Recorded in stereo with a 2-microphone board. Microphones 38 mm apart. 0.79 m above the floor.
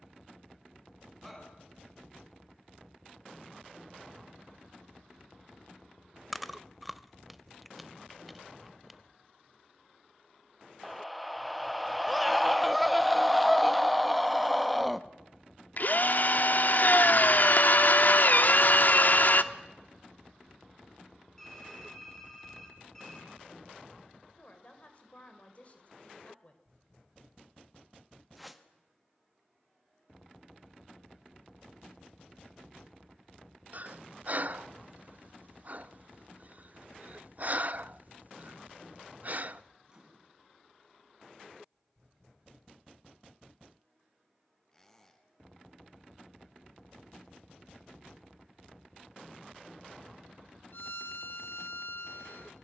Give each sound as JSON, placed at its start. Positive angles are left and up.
{"t": 1.2, "sound": "a shout", "side_deg": 0, "distance_m": 7.5}
{"t": 6.3, "sound": "chewing", "side_deg": 0, "distance_m": 0.7}
{"t": 10.8, "sound": "a scream", "side_deg": 0, "distance_m": 0.9}
{"t": 15.8, "sound": "a drill", "side_deg": 50, "distance_m": 0.9}
{"t": 21.4, "sound": "typing on a keyboard", "side_deg": 10, "distance_m": 8.0}
{"t": 24.4, "sound": "a woman speaking", "side_deg": 40, "distance_m": 3.0}
{"t": 28.4, "sound": "a whoosh", "side_deg": 0, "distance_m": 1.4}
{"t": 33.7, "sound": "breathing", "side_deg": -50, "distance_m": 0.5}
{"t": 39.9, "sound": "a microwave", "side_deg": -25, "distance_m": 5.5}
{"t": 44.7, "sound": "a squeak", "side_deg": 10, "distance_m": 2.5}
{"t": 50.7, "sound": "a violin", "side_deg": 70, "distance_m": 1.9}